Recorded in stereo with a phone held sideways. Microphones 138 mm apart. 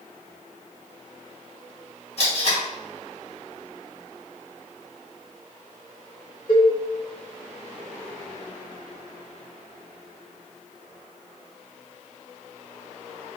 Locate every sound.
2.2 s tape being pulled: 50° left (ahead or behind), 1.4 m
6.5 s a cowbell: 35° left (ahead or behind), 1.5 m